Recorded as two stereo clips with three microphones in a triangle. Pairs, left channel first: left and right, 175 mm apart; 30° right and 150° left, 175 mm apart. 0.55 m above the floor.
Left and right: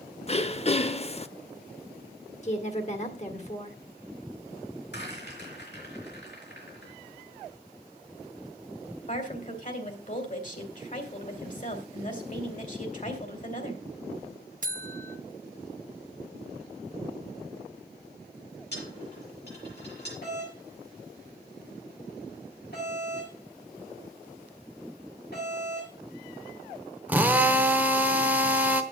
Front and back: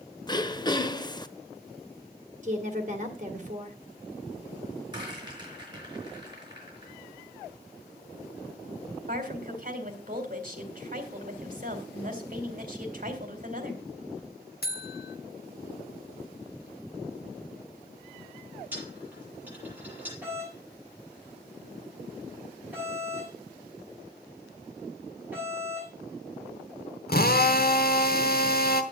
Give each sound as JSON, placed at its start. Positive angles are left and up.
{"t": 0.3, "sound": "throat clearing", "azimuth_deg": 35, "distance_m": 0.5}
{"t": 2.4, "sound": "a woman speaking", "azimuth_deg": 120, "distance_m": 1.7}
{"t": 4.9, "sound": "a rattle", "azimuth_deg": 85, "distance_m": 4.5}
{"t": 9.1, "sound": "a woman speaking", "azimuth_deg": 120, "distance_m": 2.0}
{"t": 14.6, "sound": "a buzzer", "azimuth_deg": -55, "distance_m": 0.6}
{"t": 18.7, "sound": "a dropped coin", "azimuth_deg": 70, "distance_m": 7.5}
{"t": 20.2, "sound": "a doorbell", "azimuth_deg": 70, "distance_m": 7.0}
{"t": 27.1, "sound": "a drill", "azimuth_deg": -10, "distance_m": 1.1}